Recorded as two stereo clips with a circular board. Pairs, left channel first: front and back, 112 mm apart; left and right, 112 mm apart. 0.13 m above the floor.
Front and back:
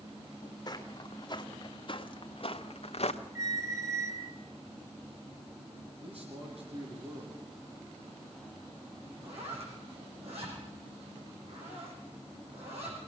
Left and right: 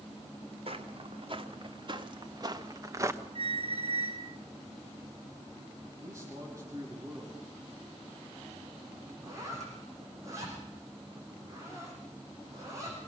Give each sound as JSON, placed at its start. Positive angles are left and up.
{"t": 0.7, "sound": "footsteps", "azimuth_deg": -55, "distance_m": 2.0}
{"t": 3.4, "sound": "a squeak", "azimuth_deg": -120, "distance_m": 0.9}
{"t": 6.0, "sound": "a man speaking", "azimuth_deg": -155, "distance_m": 5.5}
{"t": 9.2, "sound": "a zipper", "azimuth_deg": -150, "distance_m": 7.0}